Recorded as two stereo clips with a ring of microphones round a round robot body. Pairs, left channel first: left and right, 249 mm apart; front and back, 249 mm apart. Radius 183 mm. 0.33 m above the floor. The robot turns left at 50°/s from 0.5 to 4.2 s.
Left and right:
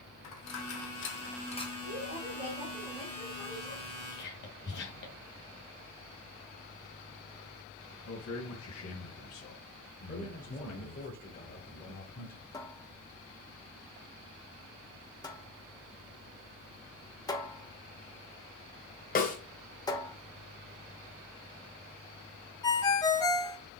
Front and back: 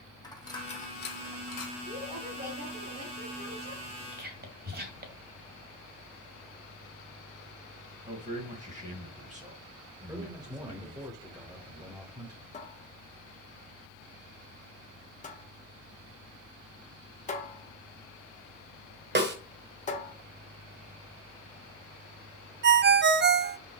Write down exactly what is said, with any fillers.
I was very much ashamed of myself. Early next morning, the forester got up and went off hunting.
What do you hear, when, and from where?
0.2 s a dropped coin: 75° left, 1.8 m; by 1.8 s 15° left, 1.8 m
1.9 s a woman speaking: 110° right, 1.8 m; by 3.8 s 150° left, 1.8 m
4.1 s whispering: 140° left, 2.5 m; by 5.3 s 135° left, 2.5 m
8.1 s a man speaking: 120° left, 1.9 m
10.1 s a man speaking: 115° left, 1.6 m
12.5 s a cupboard door: 30° left, 1.4 m
19.1 s a snare drum: 145° left, 1.6 m
22.6 s a ringtone: 160° left, 0.6 m